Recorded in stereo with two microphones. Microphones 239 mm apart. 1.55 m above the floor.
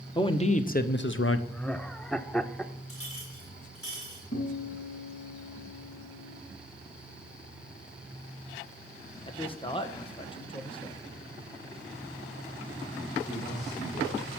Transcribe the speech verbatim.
Oh, indeed, said Missus Wright. At this start,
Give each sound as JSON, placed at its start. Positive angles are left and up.
{"t": 0.1, "sound": "a man speaking", "side_deg": 20, "distance_m": 1.1}
{"t": 1.5, "sound": "laughter", "side_deg": 5, "distance_m": 0.9}
{"t": 2.9, "sound": "a clink", "side_deg": 70, "distance_m": 7.5}
{"t": 4.3, "sound": "a guitar", "side_deg": 70, "distance_m": 5.5}
{"t": 9.3, "sound": "a man speaking", "side_deg": 20, "distance_m": 1.3}
{"t": 13.2, "sound": "a man speaking", "side_deg": 50, "distance_m": 8.5}